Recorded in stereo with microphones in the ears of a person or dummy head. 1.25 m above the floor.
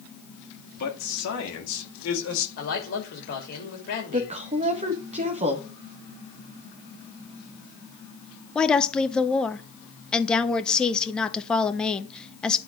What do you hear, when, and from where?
0.7 s a man speaking: 55° left (ahead or behind), 2 m; by 2.5 s 80° left, 2.0 m
2.6 s a man speaking: 55° left (ahead or behind), 3 m
4.1 s a woman speaking: 35° right (ahead or behind), 1.6 m
8.6 s a woman speaking: 5° left (ahead or behind), 0.7 m